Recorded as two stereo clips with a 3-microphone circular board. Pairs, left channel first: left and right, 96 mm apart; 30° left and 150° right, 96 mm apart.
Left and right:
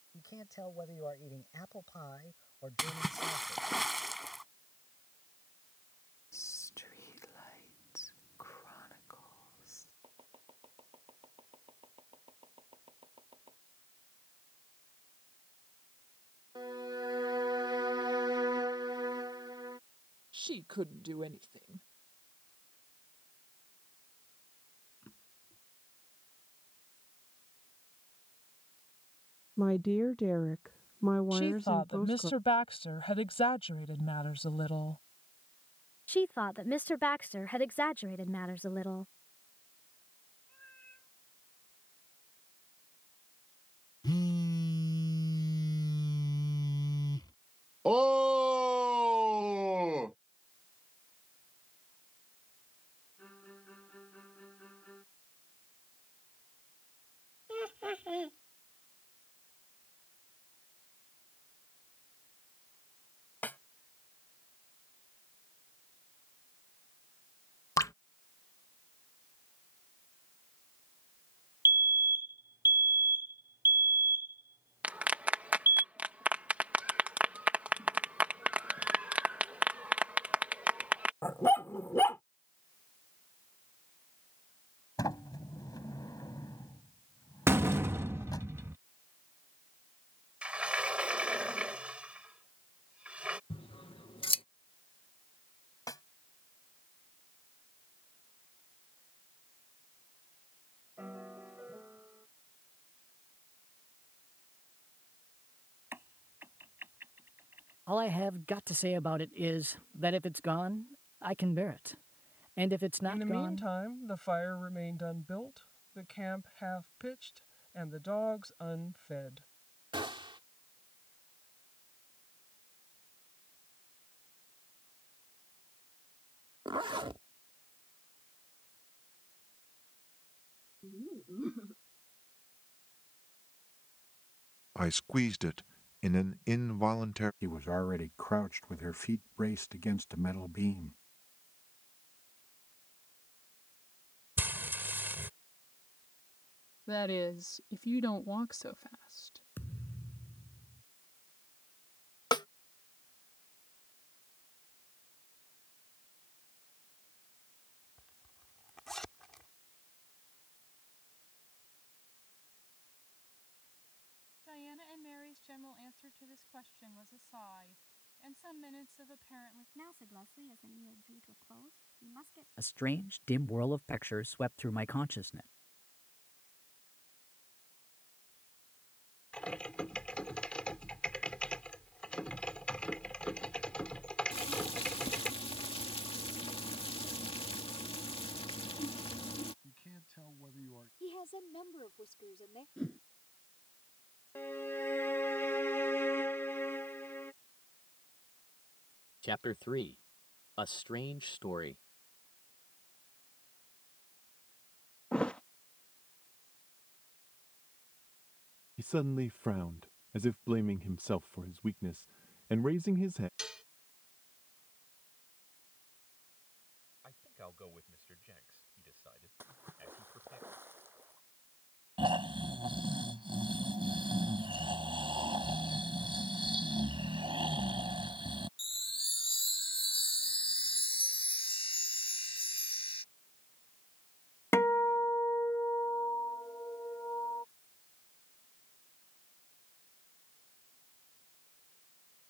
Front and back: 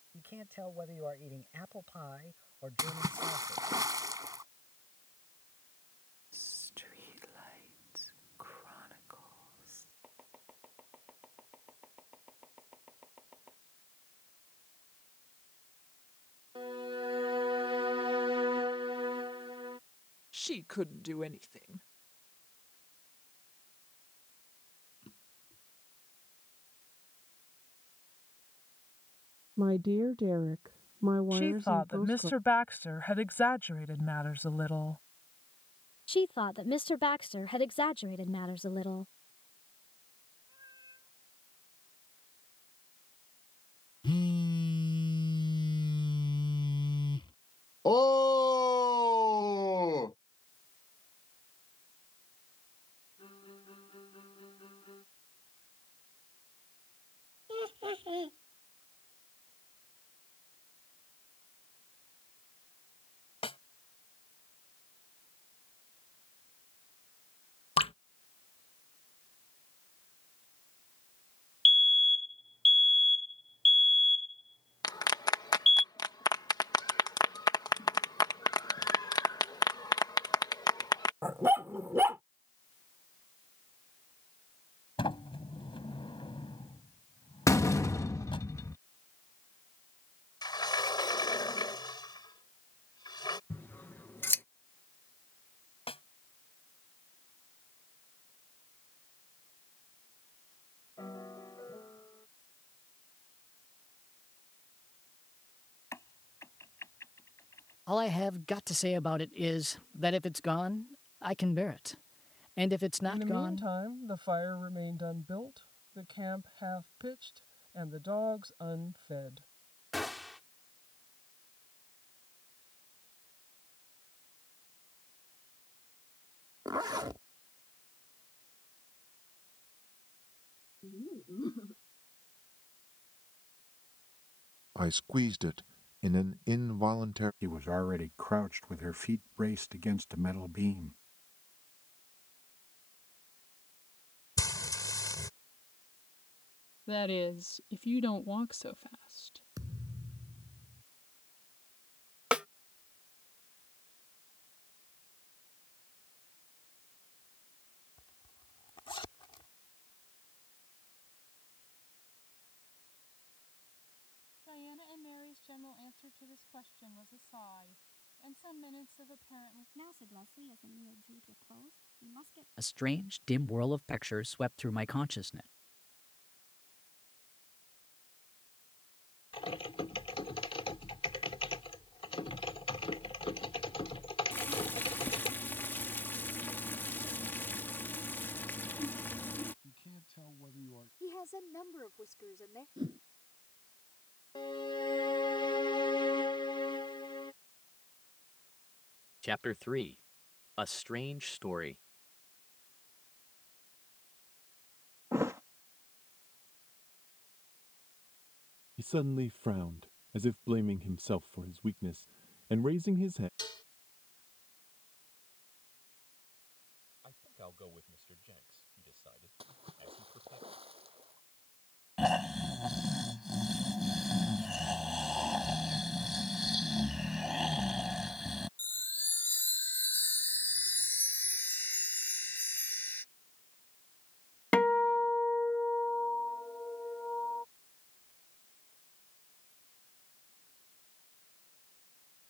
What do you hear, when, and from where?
0.1 s a man speaking: 140° left
2.8 s a splash: straight behind
6.3 s whispering: 145° left
10.0 s chopping: 75° right
16.6 s a violin: 130° right
20.3 s a woman speaking: 60° right
25.0 s a drawer: 25° left
29.6 s a woman speaking: 175° left
31.3 s a woman speaking: 100° left
36.1 s a woman speaking: 20° left
40.5 s a cat meowing: 165° left
44.0 s a phone buzzing: 50° left
47.9 s a shout: 10° right
53.2 s a violin: 10° left
57.5 s laughter: 165° right
63.4 s a snare drum: 20° left
67.8 s dripping: 35° left
71.7 s a fire alarm: 55° right
74.8 s a clap: 15° right
81.2 s a dog barking: 150° left
85.0 s a sliding door: 45° left
87.5 s a door slam: 25° right
90.4 s a sliding door: 15° right
93.5 s scissors: 95° left
95.9 s a snare drum: 40° left
101.0 s a piano: 20° right
105.9 s a crack: 25° right
107.9 s a man speaking: 60° right
113.1 s a woman speaking: 175° left
119.9 s a gunshot: 60° right
126.7 s a zipper: 110° right
130.8 s laughter: 10° right
134.8 s a man speaking: 175° left
137.4 s a man speaking: 150° left
144.4 s frying: 20° right
146.9 s a woman speaking: 40° left
149.6 s a thud: 160° left
152.3 s a snare drum: 130° left
158.0 s a zipper: 5° left
164.5 s a woman speaking: straight ahead
169.8 s a woman speaking: 160° right
172.6 s a man speaking: 115° left
179.3 s typing on a keyboard: 10° left
184.3 s boiling: 100° left
189.6 s a man speaking: 10° left
191.0 s a woman speaking: 85° left
192.8 s a whoosh: 170° left
194.3 s a violin: 30° left
199.2 s a man speaking: 115° left
205.1 s a thud: 165° left
208.8 s a man speaking: 165° right
213.4 s dishes clattering: 10° right
217.0 s a man speaking: 165° right
219.4 s a splash: 160° right
222.0 s snoring: 65° right
228.6 s a chime: 100° left
234.5 s a guitar: 85° left